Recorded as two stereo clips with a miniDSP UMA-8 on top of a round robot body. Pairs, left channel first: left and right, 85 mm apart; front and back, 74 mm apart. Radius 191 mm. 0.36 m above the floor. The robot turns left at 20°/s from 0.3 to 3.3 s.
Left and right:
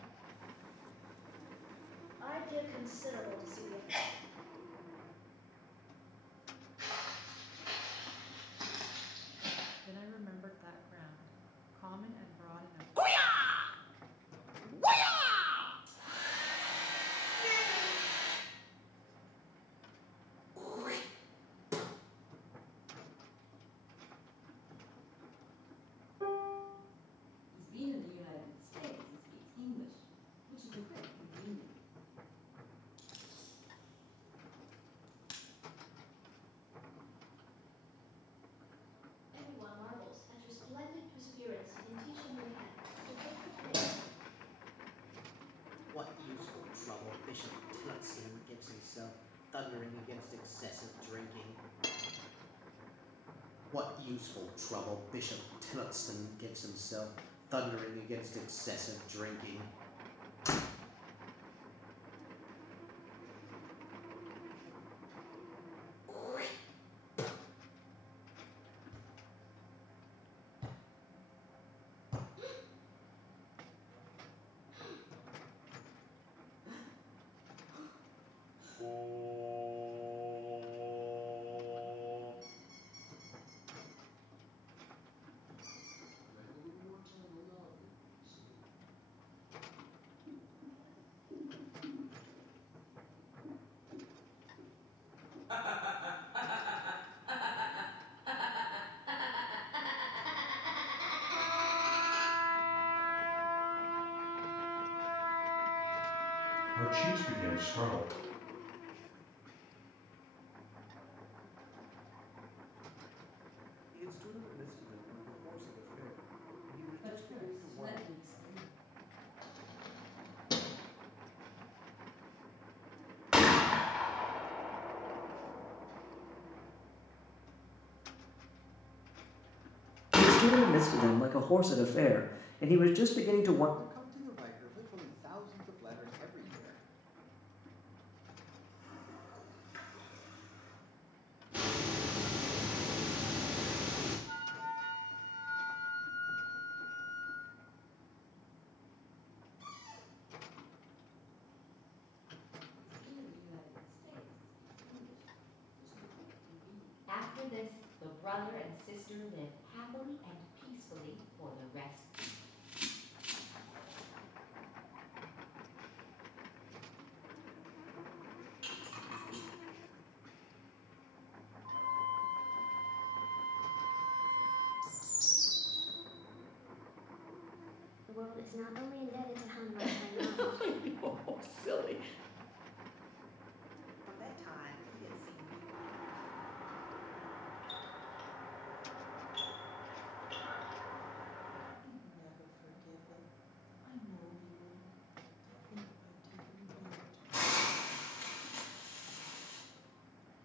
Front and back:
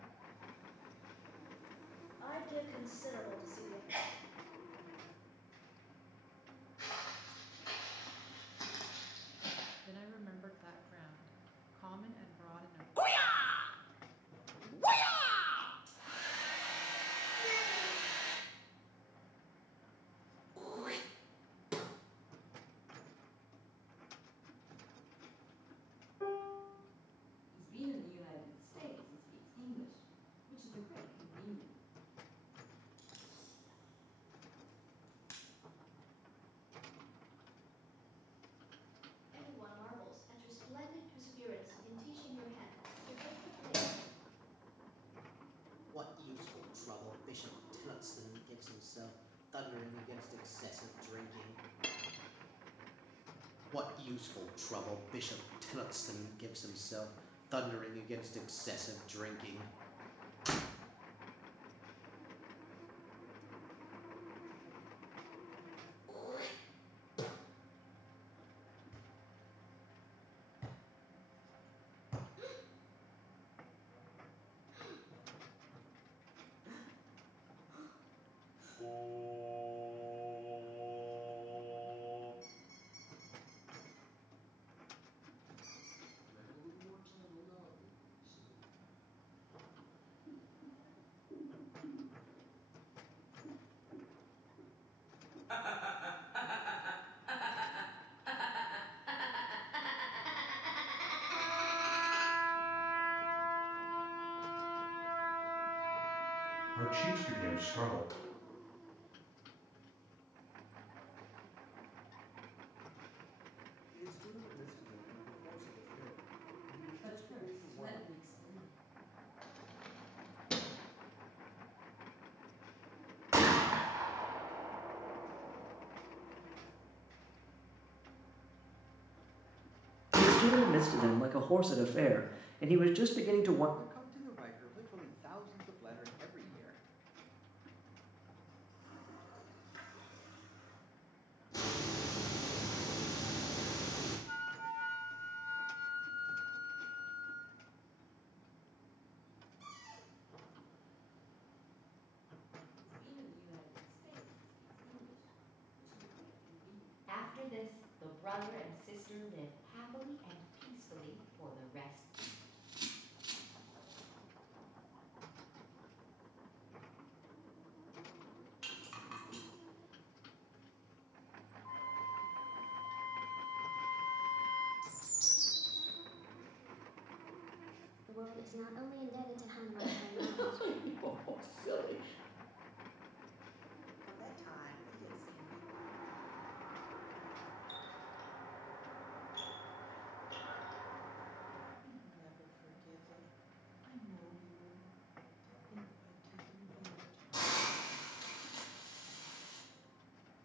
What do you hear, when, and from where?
2.2 s a woman speaking: 30° right, 2.5 m; by 3.8 s 50° right, 2.5 m
3.9 s a sneeze: 155° right, 1.1 m
6.8 s footsteps: 50° right, 2.5 m; by 9.8 s 45° right, 0.6 m
9.8 s a woman speaking: 110° right, 1.3 m
13.0 s a shout: 40° right, 0.9 m
15.9 s a hair dryer: 80° right, 3.5 m
17.4 s a child speaking: 25° left, 2.5 m
20.6 s throat clearing: 110° right, 1.5 m
26.2 s a piano: 50° right, 1.2 m
27.5 s a woman speaking: 75° right, 5 m
33.0 s tape being pulled: 55° left, 0.5 m
39.3 s a woman speaking: 95° right, 3.5 m
42.8 s keys jangling: 80° right, 1.6 m
45.9 s a man speaking: 145° left, 1.3 m
51.8 s cutlery clinking: 70° left, 0.7 m
53.7 s a man speaking: 95° right, 1.2 m
60.5 s a door slam: 85° left, 0.8 m
66.1 s throat clearing: 25° left, 0.9 m
68.9 s a thud: 110° right, 4.5 m
72.4 s a gasp: 125° right, 1.4 m
78.8 s singing: 75° right, 5 m
82.4 s a squeak: 55° right, 2.5 m
86.3 s a man speaking: 75° right, 5 m
90.3 s boiling: 65° right, 3 m
95.5 s laughter: 95° right, 4 m
101.3 s a trumpet: 90° right, 4 m
106.8 s a man speaking: 115° right, 3.5 m
108.1 s a snare drum: 40° left, 1.2 m
113.9 s a man speaking: 35° right, 1.5 m
117.0 s a woman speaking: 110° right, 4 m
119.4 s keys jangling: 75° left, 0.9 m
123.3 s a gunshot: 165° right, 1.7 m
130.1 s a man speaking: 110° left, 1.6 m
133.8 s a man speaking: 110° right, 1.3 m
137.2 s a toilet flushing: 25° left, 2.5 m
141.5 s a hiss: 20° right, 2 m
144.3 s a flute: 55° right, 3 m
149.6 s a cupboard door: 90° right, 4.5 m
152.8 s a woman speaking: 120° right, 3 m
157.1 s a woman speaking: 80° left, 2 m
162.1 s a bird: 165° right, 1.0 m
168.6 s a rattle: 90° right, 2.5 m
171.7 s a flute: 65° right, 2.5 m
174.8 s a bird: 110° right, 3 m
178.1 s a woman speaking: 155° right, 1.3 m
179.8 s a giggle: 10° left, 1.2 m
184.1 s a woman speaking: 30° right, 1.7 m
185.7 s a doorbell: 5° right, 2.5 m
191.8 s a woman speaking: 70° left, 2 m
197.3 s a hiss: 25° left, 2 m